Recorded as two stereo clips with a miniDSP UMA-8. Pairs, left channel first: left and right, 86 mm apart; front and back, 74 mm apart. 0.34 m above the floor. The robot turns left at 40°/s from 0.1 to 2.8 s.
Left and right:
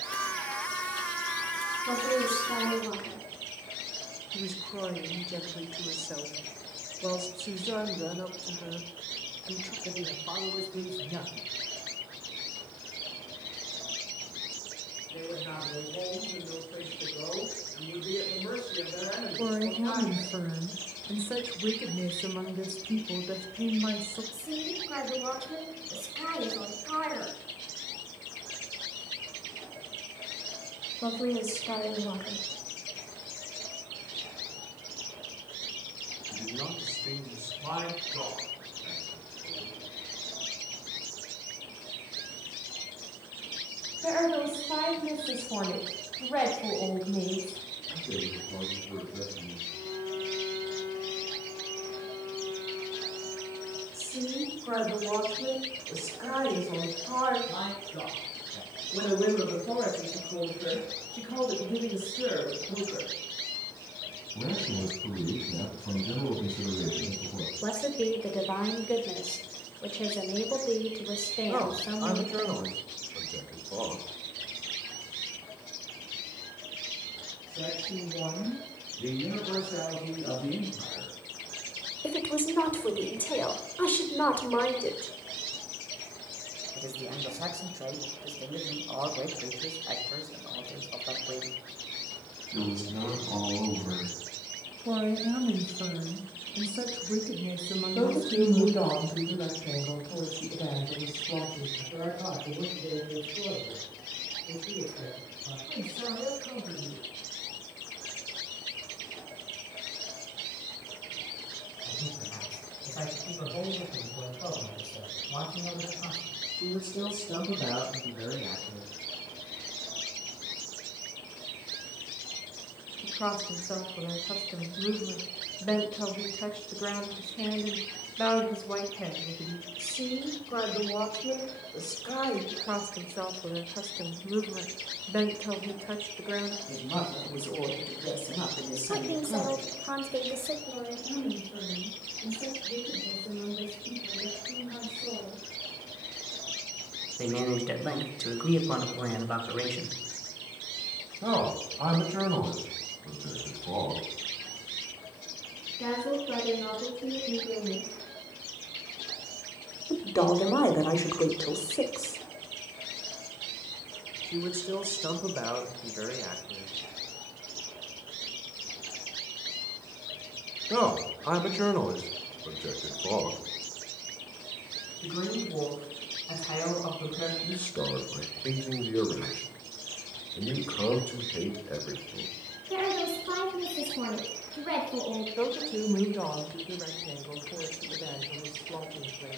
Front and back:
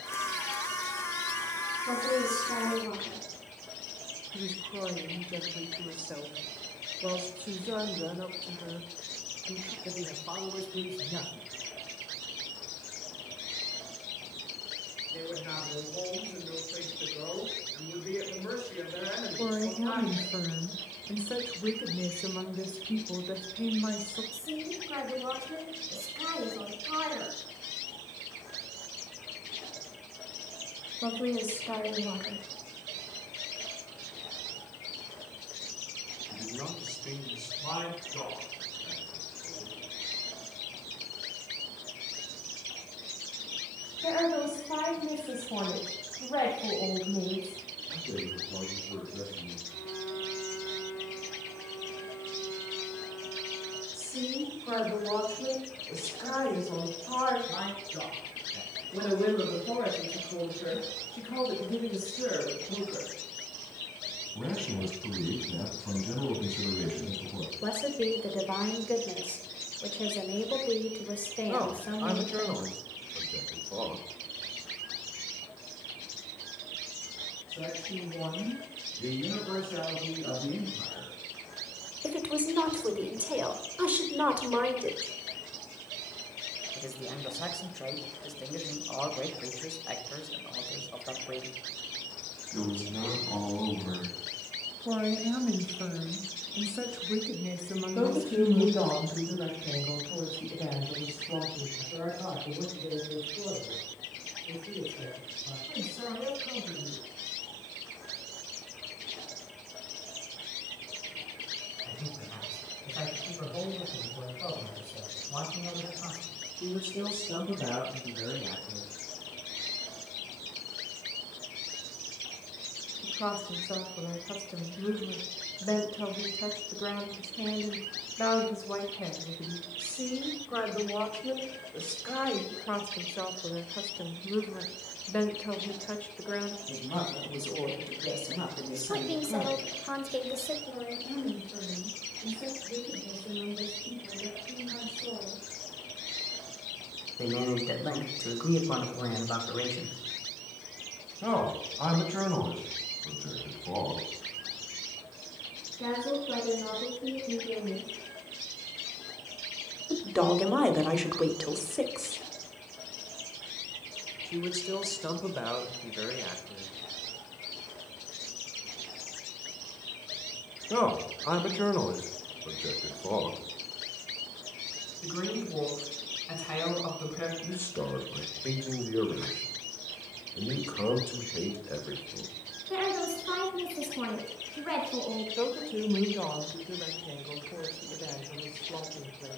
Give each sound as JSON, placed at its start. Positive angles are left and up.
{"t": 1.9, "sound": "a woman speaking", "azimuth_deg": 40, "distance_m": 3.5}
{"t": 4.3, "sound": "a woman speaking", "azimuth_deg": -170, "distance_m": 0.9}
{"t": 9.8, "sound": "a man speaking", "azimuth_deg": -85, "distance_m": 1.1}
{"t": 15.1, "sound": "a woman speaking", "azimuth_deg": 50, "distance_m": 4.0}
{"t": 19.4, "sound": "a woman speaking", "azimuth_deg": -50, "distance_m": 1.2}
{"t": 24.3, "sound": "a woman speaking", "azimuth_deg": -165, "distance_m": 1.9}
{"t": 31.0, "sound": "a woman speaking", "azimuth_deg": 50, "distance_m": 1.7}
{"t": 36.3, "sound": "a man speaking", "azimuth_deg": -80, "distance_m": 1.4}
{"t": 37.6, "sound": "a man speaking", "azimuth_deg": -35, "distance_m": 3.0}
{"t": 44.0, "sound": "a woman speaking", "azimuth_deg": 10, "distance_m": 1.7}
{"t": 47.9, "sound": "a man speaking", "azimuth_deg": 20, "distance_m": 4.0}
{"t": 49.7, "sound": "a violin", "azimuth_deg": 45, "distance_m": 1.7}
{"t": 53.9, "sound": "a woman speaking", "azimuth_deg": -45, "distance_m": 3.0}
{"t": 57.5, "sound": "a man speaking", "azimuth_deg": 65, "distance_m": 4.0}
{"t": 58.9, "sound": "a woman speaking", "azimuth_deg": 35, "distance_m": 5.0}
{"t": 64.3, "sound": "a man speaking", "azimuth_deg": 75, "distance_m": 2.5}
{"t": 67.6, "sound": "a woman speaking", "azimuth_deg": 25, "distance_m": 1.5}
{"t": 71.5, "sound": "a man speaking", "azimuth_deg": -115, "distance_m": 1.3}
{"t": 77.5, "sound": "a man speaking", "azimuth_deg": 55, "distance_m": 4.0}
{"t": 82.0, "sound": "a woman speaking", "azimuth_deg": 135, "distance_m": 1.2}
{"t": 86.8, "sound": "a man speaking", "azimuth_deg": -80, "distance_m": 1.4}
{"t": 92.5, "sound": "a man speaking", "azimuth_deg": -60, "distance_m": 3.0}
{"t": 94.8, "sound": "a woman speaking", "azimuth_deg": -95, "distance_m": 1.7}
{"t": 98.0, "sound": "a woman speaking", "azimuth_deg": 50, "distance_m": 1.6}
{"t": 101.8, "sound": "a man speaking", "azimuth_deg": -125, "distance_m": 3.5}
{"t": 105.7, "sound": "a man speaking", "azimuth_deg": -85, "distance_m": 3.0}
{"t": 111.8, "sound": "a man speaking", "azimuth_deg": 55, "distance_m": 4.0}
{"t": 116.5, "sound": "a man speaking", "azimuth_deg": 60, "distance_m": 6.0}
{"t": 123.0, "sound": "a woman speaking", "azimuth_deg": 15, "distance_m": 1.4}
{"t": 129.8, "sound": "a woman speaking", "azimuth_deg": 75, "distance_m": 1.5}
{"t": 132.5, "sound": "a woman speaking", "azimuth_deg": -50, "distance_m": 1.0}
{"t": 136.7, "sound": "a woman speaking", "azimuth_deg": 25, "distance_m": 2.0}
{"t": 138.7, "sound": "a woman speaking", "azimuth_deg": -95, "distance_m": 0.9}
{"t": 140.7, "sound": "a woman speaking", "azimuth_deg": 45, "distance_m": 5.0}
{"t": 147.2, "sound": "a man speaking", "azimuth_deg": -5, "distance_m": 1.6}
{"t": 151.2, "sound": "a man speaking", "azimuth_deg": -75, "distance_m": 2.5}
{"t": 155.8, "sound": "a woman speaking", "azimuth_deg": 25, "distance_m": 3.5}
{"t": 159.9, "sound": "a woman speaking", "azimuth_deg": 95, "distance_m": 1.1}
{"t": 164.2, "sound": "a man speaking", "azimuth_deg": -85, "distance_m": 1.0}
{"t": 170.7, "sound": "a man speaking", "azimuth_deg": -20, "distance_m": 1.1}
{"t": 175.0, "sound": "a woman speaking", "azimuth_deg": 60, "distance_m": 3.0}
{"t": 177.4, "sound": "a man speaking", "azimuth_deg": 30, "distance_m": 1.4}
{"t": 182.7, "sound": "a woman speaking", "azimuth_deg": -90, "distance_m": 3.5}
{"t": 185.4, "sound": "a woman speaking", "azimuth_deg": 35, "distance_m": 1.1}